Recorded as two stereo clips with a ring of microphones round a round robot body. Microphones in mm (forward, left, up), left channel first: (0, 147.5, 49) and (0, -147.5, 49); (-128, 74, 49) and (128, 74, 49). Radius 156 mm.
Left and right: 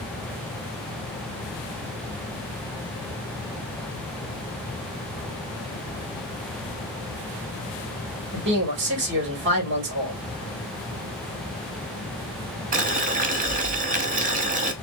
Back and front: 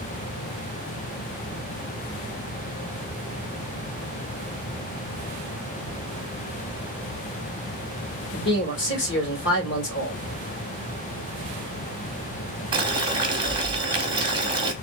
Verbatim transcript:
Being about six years and five months old.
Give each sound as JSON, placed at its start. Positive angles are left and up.
{"t": 8.3, "sound": "a man speaking", "azimuth_deg": -140, "distance_m": 2.0}
{"t": 12.7, "sound": "boiling", "azimuth_deg": -55, "distance_m": 0.9}